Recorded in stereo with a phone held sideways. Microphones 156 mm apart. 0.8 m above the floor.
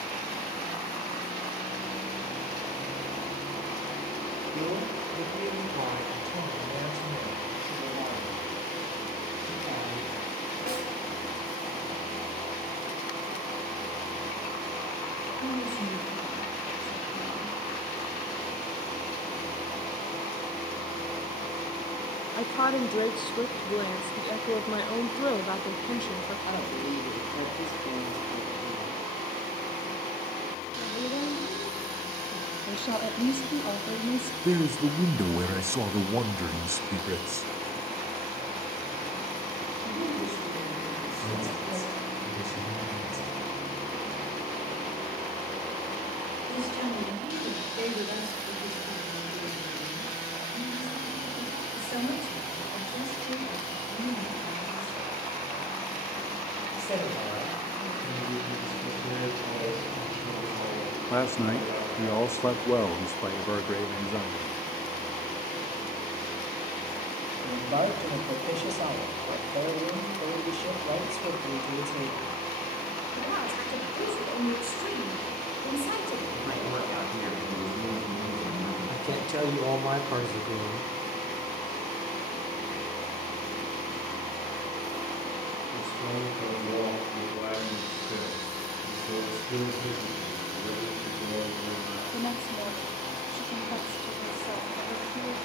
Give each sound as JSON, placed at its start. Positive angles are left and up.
{"t": 4.5, "sound": "a man speaking", "side_deg": -45, "distance_m": 1.5}
{"t": 10.7, "sound": "a snare drum", "side_deg": -60, "distance_m": 3.0}
{"t": 15.4, "sound": "a woman speaking", "side_deg": 80, "distance_m": 3.5}
{"t": 22.4, "sound": "a woman speaking", "side_deg": 25, "distance_m": 0.6}
{"t": 26.5, "sound": "a man speaking", "side_deg": 45, "distance_m": 1.6}
{"t": 30.8, "sound": "a woman speaking", "side_deg": 55, "distance_m": 1.0}
{"t": 32.7, "sound": "a woman speaking", "side_deg": 35, "distance_m": 1.2}
{"t": 34.5, "sound": "a man speaking", "side_deg": -15, "distance_m": 0.6}
{"t": 39.8, "sound": "a woman speaking", "side_deg": -40, "distance_m": 10.0}
{"t": 41.2, "sound": "a woman speaking", "side_deg": 45, "distance_m": 4.5}
{"t": 46.5, "sound": "a woman speaking", "side_deg": -60, "distance_m": 3.0}
{"t": 51.7, "sound": "a woman speaking", "side_deg": 70, "distance_m": 4.0}
{"t": 56.7, "sound": "a man speaking", "side_deg": 20, "distance_m": 4.5}
{"t": 58.0, "sound": "a man speaking", "side_deg": -55, "distance_m": 6.5}
{"t": 61.1, "sound": "a man speaking", "side_deg": 15, "distance_m": 0.6}
{"t": 67.4, "sound": "a man speaking", "side_deg": -40, "distance_m": 1.9}
{"t": 73.2, "sound": "a woman speaking", "side_deg": 65, "distance_m": 4.0}
{"t": 76.3, "sound": "a man speaking", "side_deg": -20, "distance_m": 7.0}
{"t": 78.9, "sound": "a man speaking", "side_deg": -25, "distance_m": 1.7}
{"t": 85.7, "sound": "a man speaking", "side_deg": -15, "distance_m": 10.0}
{"t": 92.1, "sound": "a woman speaking", "side_deg": 35, "distance_m": 1.7}